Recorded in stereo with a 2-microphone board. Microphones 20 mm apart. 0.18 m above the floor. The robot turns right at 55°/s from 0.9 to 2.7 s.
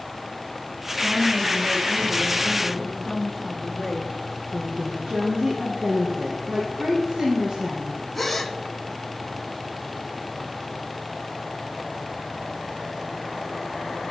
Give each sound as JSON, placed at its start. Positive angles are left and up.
{"t": 1.0, "sound": "a woman speaking", "azimuth_deg": 85, "distance_m": 2.5}
{"t": 4.5, "sound": "a woman speaking", "side_deg": -55, "distance_m": 2.5}
{"t": 8.2, "sound": "a gasp", "side_deg": 5, "distance_m": 0.9}